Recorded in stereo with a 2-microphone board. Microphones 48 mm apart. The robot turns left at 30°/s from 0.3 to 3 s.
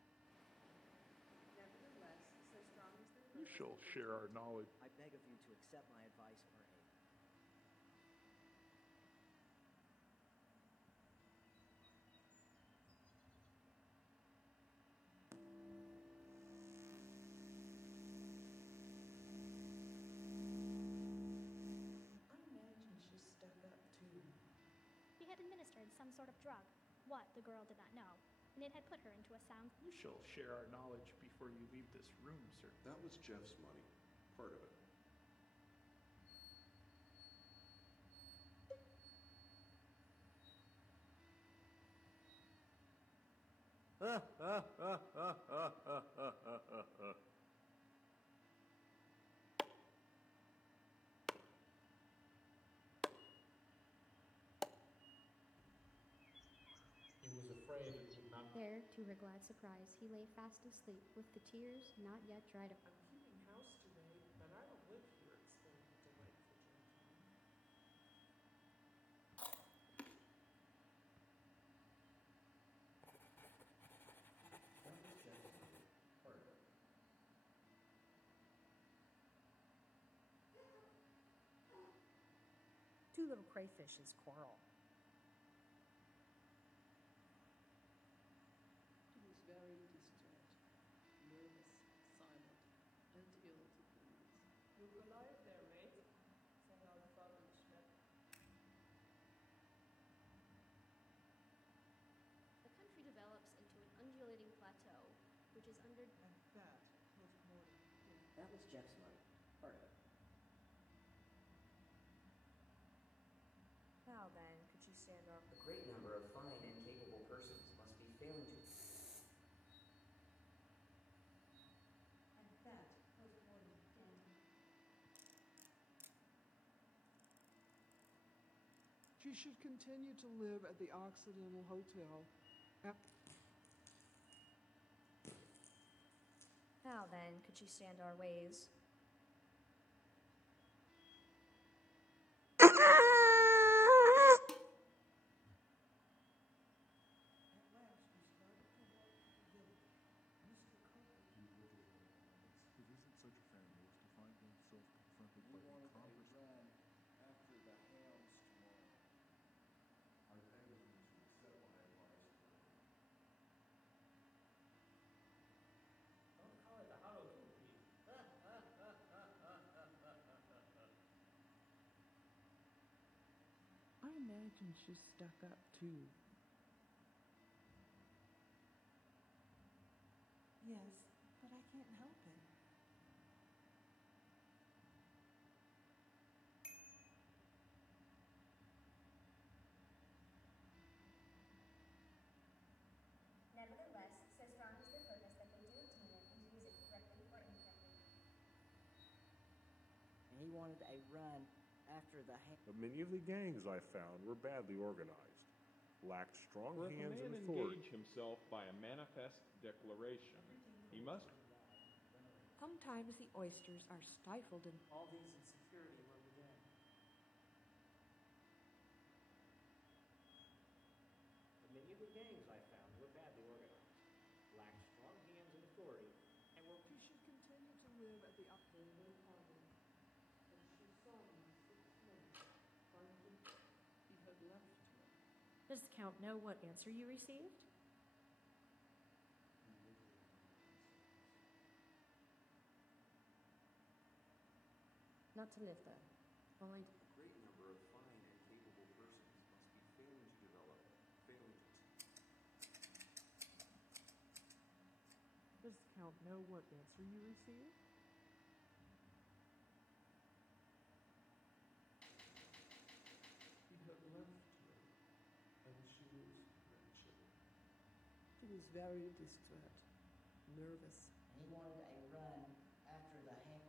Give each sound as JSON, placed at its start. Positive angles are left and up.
{"t": 1.5, "sound": "a woman speaking", "azimuth_deg": 40, "distance_m": 3.5}
{"t": 3.3, "sound": "a man speaking", "side_deg": -35, "distance_m": 0.7}
{"t": 4.8, "sound": "a man speaking", "side_deg": 10, "distance_m": 1.4}
{"t": 10.9, "sound": "a bird", "side_deg": 30, "distance_m": 3.0}
{"t": 15.3, "sound": "a microwave", "side_deg": -75, "distance_m": 1.4}
{"t": 22.3, "sound": "a woman speaking", "side_deg": -5, "distance_m": 4.5}
{"t": 25.2, "sound": "a woman speaking", "side_deg": 10, "distance_m": 0.9}
{"t": 29.8, "sound": "a man speaking", "side_deg": 5, "distance_m": 1.8}
{"t": 32.8, "sound": "a man speaking", "side_deg": 15, "distance_m": 2.0}
{"t": 38.7, "sound": "a cowbell", "side_deg": 20, "distance_m": 1.0}
{"t": 44.0, "sound": "laughter", "side_deg": -70, "distance_m": 0.9}
{"t": 49.6, "sound": "chopping", "side_deg": 5, "distance_m": 0.6}
{"t": 55.6, "sound": "a bird", "side_deg": -10, "distance_m": 1.1}
{"t": 57.2, "sound": "a man speaking", "side_deg": -40, "distance_m": 7.5}
{"t": 58.5, "sound": "a woman speaking", "side_deg": -25, "distance_m": 1.2}
{"t": 62.9, "sound": "a woman speaking", "side_deg": -50, "distance_m": 4.5}
{"t": 69.4, "sound": "chewing", "side_deg": 30, "distance_m": 2.0}
{"t": 73.0, "sound": "writing", "side_deg": 50, "distance_m": 1.4}
{"t": 74.8, "sound": "a man speaking", "side_deg": -55, "distance_m": 6.5}
{"t": 80.5, "sound": "a gasp", "side_deg": 80, "distance_m": 9.5}
{"t": 83.1, "sound": "a woman speaking", "side_deg": -55, "distance_m": 0.7}
{"t": 89.1, "sound": "a woman speaking", "side_deg": -20, "distance_m": 2.0}
{"t": 94.8, "sound": "a woman speaking", "side_deg": -50, "distance_m": 5.5}
{"t": 98.3, "sound": "scissors", "side_deg": 10, "distance_m": 4.0}
{"t": 102.6, "sound": "a woman speaking", "side_deg": 5, "distance_m": 2.0}
{"t": 106.2, "sound": "a woman speaking", "side_deg": -80, "distance_m": 2.0}
{"t": 108.4, "sound": "a man speaking", "side_deg": -35, "distance_m": 3.0}
{"t": 114.1, "sound": "a woman speaking", "side_deg": -70, "distance_m": 1.6}
{"t": 115.5, "sound": "a man speaking", "side_deg": 80, "distance_m": 6.0}
{"t": 118.6, "sound": "a hiss", "side_deg": -10, "distance_m": 5.5}
{"t": 122.4, "sound": "a woman speaking", "side_deg": 75, "distance_m": 7.5}
{"t": 125.2, "sound": "cutlery clinking", "side_deg": -55, "distance_m": 1.0}
{"t": 129.2, "sound": "a woman speaking", "side_deg": -25, "distance_m": 0.6}
{"t": 133.0, "sound": "chewing", "side_deg": 75, "distance_m": 5.5}
{"t": 136.8, "sound": "a woman speaking", "side_deg": -5, "distance_m": 1.7}
{"t": 142.6, "sound": "a scream", "side_deg": -60, "distance_m": 0.5}
{"t": 144.5, "sound": "dishes clattering", "side_deg": 10, "distance_m": 1.8}
{"t": 147.5, "sound": "a man speaking", "side_deg": -50, "distance_m": 5.5}
{"t": 151.3, "sound": "a man speaking", "side_deg": 90, "distance_m": 6.5}
{"t": 152.8, "sound": "a man speaking", "side_deg": 75, "distance_m": 1.1}
{"t": 155.4, "sound": "a man speaking", "side_deg": 55, "distance_m": 3.0}
{"t": 160.3, "sound": "a man speaking", "side_deg": 45, "distance_m": 8.5}
{"t": 166.4, "sound": "a man speaking", "side_deg": -40, "distance_m": 7.0}
{"t": 168.1, "sound": "laughter", "side_deg": -45, "distance_m": 6.0}
{"t": 174.0, "sound": "a woman speaking", "side_deg": -35, "distance_m": 0.5}
{"t": 180.6, "sound": "a woman speaking", "side_deg": -50, "distance_m": 2.5}
{"t": 186.6, "sound": "a bicycle bell", "side_deg": -25, "distance_m": 4.0}
{"t": 193.5, "sound": "a woman speaking", "side_deg": 70, "distance_m": 7.5}
{"t": 200.3, "sound": "a man speaking", "side_deg": -45, "distance_m": 0.8}
{"t": 202.7, "sound": "a man speaking", "side_deg": -70, "distance_m": 0.8}
{"t": 206.8, "sound": "a man speaking", "side_deg": 30, "distance_m": 0.9}
{"t": 210.3, "sound": "a man speaking", "side_deg": 25, "distance_m": 6.5}
{"t": 212.6, "sound": "a woman speaking", "side_deg": 35, "distance_m": 1.0}
{"t": 214.9, "sound": "a man speaking", "side_deg": 70, "distance_m": 3.0}
{"t": 221.6, "sound": "a man speaking", "side_deg": -30, "distance_m": 4.5}
{"t": 226.9, "sound": "a woman speaking", "side_deg": 35, "distance_m": 1.4}
{"t": 228.7, "sound": "a woman speaking", "side_deg": -20, "distance_m": 4.5}
{"t": 232.3, "sound": "ticking", "side_deg": -40, "distance_m": 4.5}
{"t": 234.1, "sound": "a woman speaking", "side_deg": 50, "distance_m": 2.0}
{"t": 235.7, "sound": "a woman speaking", "side_deg": -40, "distance_m": 1.2}
{"t": 239.6, "sound": "a man speaking", "side_deg": 20, "distance_m": 7.0}
{"t": 245.3, "sound": "a woman speaking", "side_deg": -85, "distance_m": 1.2}
{"t": 247.0, "sound": "a man speaking", "side_deg": 80, "distance_m": 3.5}
{"t": 252.0, "sound": "scissors", "side_deg": -80, "distance_m": 1.3}
{"t": 255.6, "sound": "a woman speaking", "side_deg": -55, "distance_m": 0.6}
{"t": 262.0, "sound": "a gunshot", "side_deg": 25, "distance_m": 7.0}
{"t": 263.7, "sound": "a woman speaking", "side_deg": 60, "distance_m": 4.5}
{"t": 268.4, "sound": "a woman speaking", "side_deg": 60, "distance_m": 1.3}
{"t": 271.3, "sound": "a man speaking", "side_deg": -10, "distance_m": 7.0}